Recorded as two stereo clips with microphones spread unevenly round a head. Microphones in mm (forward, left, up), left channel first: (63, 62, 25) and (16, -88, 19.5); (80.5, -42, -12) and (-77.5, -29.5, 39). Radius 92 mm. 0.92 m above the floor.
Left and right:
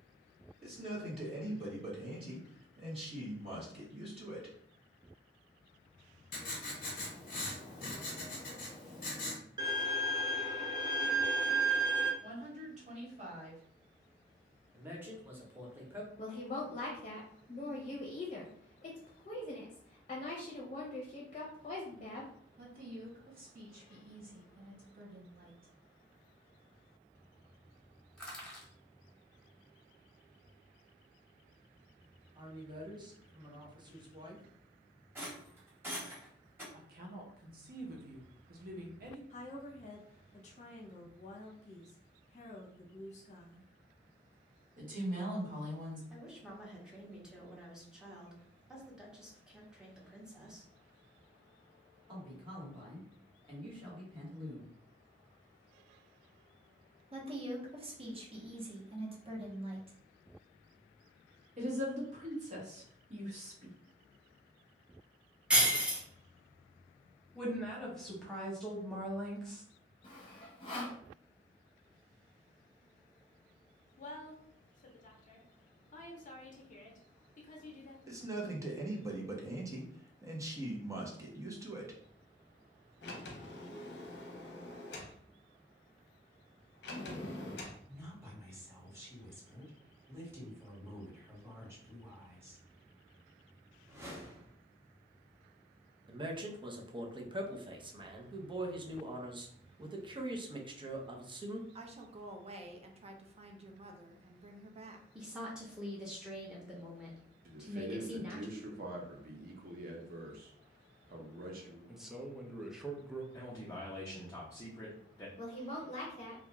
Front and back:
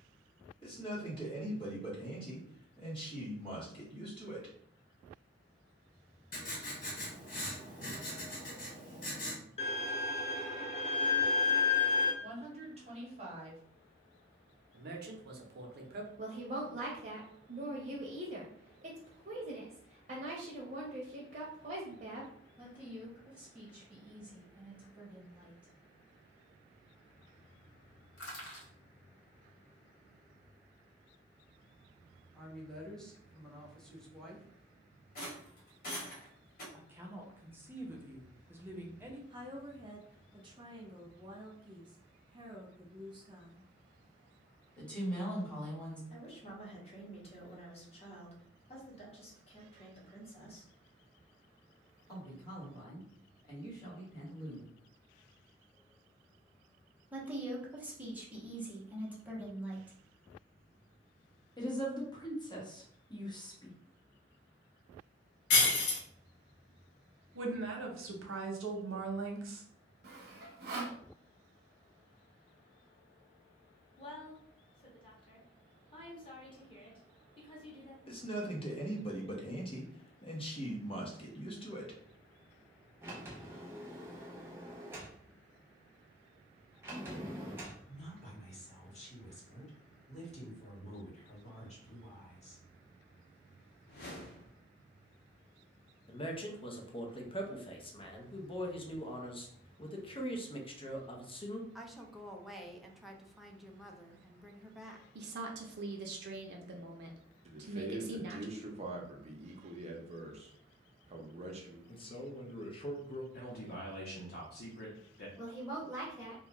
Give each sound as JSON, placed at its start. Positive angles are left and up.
{"t": 0.6, "sound": "a man speaking", "azimuth_deg": -55, "distance_m": 1.6}
{"t": 6.3, "sound": "writing", "azimuth_deg": 50, "distance_m": 1.1}
{"t": 9.6, "sound": "a violin", "azimuth_deg": -45, "distance_m": 0.8}
{"t": 12.2, "sound": "a woman speaking", "azimuth_deg": -130, "distance_m": 1.1}
{"t": 14.7, "sound": "a man speaking", "azimuth_deg": 180, "distance_m": 0.7}
{"t": 16.2, "sound": "a woman speaking", "azimuth_deg": 120, "distance_m": 0.5}
{"t": 22.6, "sound": "a woman speaking", "azimuth_deg": -95, "distance_m": 1.8}
{"t": 28.2, "sound": "crushing", "azimuth_deg": -10, "distance_m": 1.2}
{"t": 32.4, "sound": "a woman speaking", "azimuth_deg": -65, "distance_m": 0.9}
{"t": 35.1, "sound": "a rattle", "azimuth_deg": -30, "distance_m": 1.4}
{"t": 36.7, "sound": "a woman speaking", "azimuth_deg": -100, "distance_m": 0.8}
{"t": 39.3, "sound": "a woman speaking", "azimuth_deg": 105, "distance_m": 0.7}
{"t": 44.8, "sound": "a woman speaking", "azimuth_deg": -80, "distance_m": 1.5}
{"t": 46.1, "sound": "a woman speaking", "azimuth_deg": -25, "distance_m": 1.1}
{"t": 52.1, "sound": "a man speaking", "azimuth_deg": -55, "distance_m": 1.5}
{"t": 57.1, "sound": "a woman speaking", "azimuth_deg": -85, "distance_m": 1.0}
{"t": 61.6, "sound": "a woman speaking", "azimuth_deg": -65, "distance_m": 1.2}
{"t": 65.5, "sound": "breaking glass", "azimuth_deg": -25, "distance_m": 0.7}
{"t": 67.3, "sound": "a woman speaking", "azimuth_deg": 160, "distance_m": 0.7}
{"t": 70.0, "sound": "sawing", "azimuth_deg": 135, "distance_m": 0.6}
{"t": 74.0, "sound": "a woman speaking", "azimuth_deg": 40, "distance_m": 0.7}
{"t": 78.1, "sound": "a man speaking", "azimuth_deg": -40, "distance_m": 0.8}
{"t": 83.0, "sound": "a sliding door", "azimuth_deg": 95, "distance_m": 0.5}
{"t": 87.9, "sound": "a woman speaking", "azimuth_deg": -35, "distance_m": 1.6}
{"t": 93.9, "sound": "a whoosh", "azimuth_deg": -35, "distance_m": 0.9}
{"t": 96.1, "sound": "a man speaking", "azimuth_deg": -50, "distance_m": 0.7}
{"t": 101.8, "sound": "a woman speaking", "azimuth_deg": -80, "distance_m": 0.5}
{"t": 105.2, "sound": "a woman speaking", "azimuth_deg": 170, "distance_m": 0.5}
{"t": 107.5, "sound": "a man speaking", "azimuth_deg": -125, "distance_m": 0.7}
{"t": 111.9, "sound": "a man speaking", "azimuth_deg": -25, "distance_m": 0.6}
{"t": 113.3, "sound": "a man speaking", "azimuth_deg": 0, "distance_m": 0.7}
{"t": 115.4, "sound": "a woman speaking", "azimuth_deg": 60, "distance_m": 0.7}